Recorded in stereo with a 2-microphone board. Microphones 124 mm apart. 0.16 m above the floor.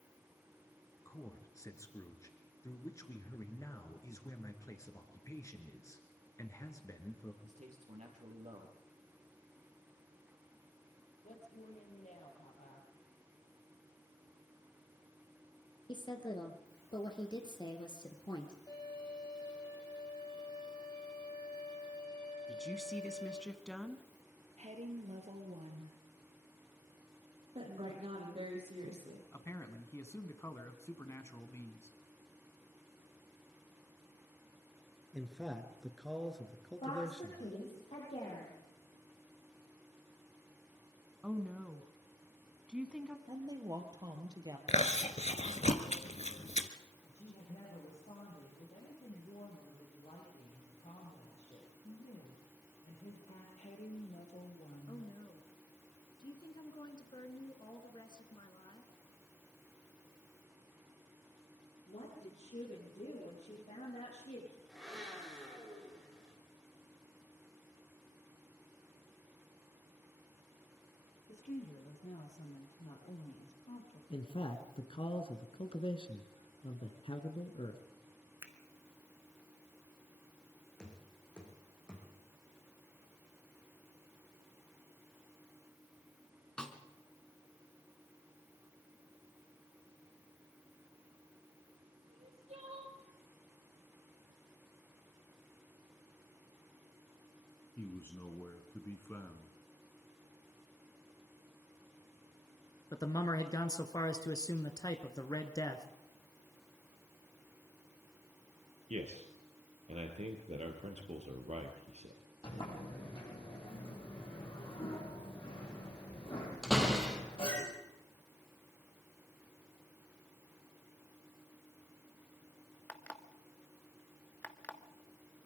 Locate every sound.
1.1 s a man speaking: 25° left (ahead or behind), 2.5 m
7.4 s a man speaking: 65° right (ahead or behind), 3.5 m
11.2 s a woman speaking: 70° left (ahead or behind), 4 m
15.9 s a woman speaking: 40° left (ahead or behind), 3 m
18.7 s a violin: 35° left (ahead or behind), 5 m
22.5 s a woman speaking: 5° left (ahead or behind), 1.2 m
24.6 s a woman speaking: 65° right (ahead or behind), 3.5 m
27.6 s a woman speaking: 55° right (ahead or behind), 8 m
29.3 s a man speaking: 20° left (ahead or behind), 1.4 m
35.1 s a man speaking: 5° right (ahead or behind), 2.5 m
36.8 s a woman speaking: 55° left (ahead or behind), 7.5 m
41.2 s a woman speaking: 10° right (ahead or behind), 1.1 m
43.3 s a woman speaking: 35° right (ahead or behind), 3 m
44.7 s chewing: 65° left (ahead or behind), 1.3 m
47.0 s a woman speaking: 60° left (ahead or behind), 6.5 m
53.6 s a woman speaking: 70° left (ahead or behind), 5 m
54.9 s a woman speaking: 40° left (ahead or behind), 2.5 m
61.9 s a woman speaking: 65° left (ahead or behind), 7 m
64.7 s a blender: centre (ahead or behind), 9.5 m
71.3 s a woman speaking: 70° left (ahead or behind), 5 m
74.1 s a man speaking: 45° left (ahead or behind), 1.8 m
78.4 s a finger snap: 20° right (ahead or behind), 1.6 m
80.8 s knocking: 5° left (ahead or behind), 6 m
86.6 s a snare drum: 5° left (ahead or behind), 2.0 m
92.1 s crying: 65° right (ahead or behind), 5 m
97.8 s a man speaking: 20° left (ahead or behind), 1.4 m
102.9 s a man speaking: 30° left (ahead or behind), 1.7 m
108.9 s a man speaking: 65° right (ahead or behind), 3 m
112.4 s a sliding door: 45° left (ahead or behind), 6.5 m
116.6 s a door slam: 5° left (ahead or behind), 4 m
122.9 s an alarm clock: 15° left (ahead or behind), 0.9 m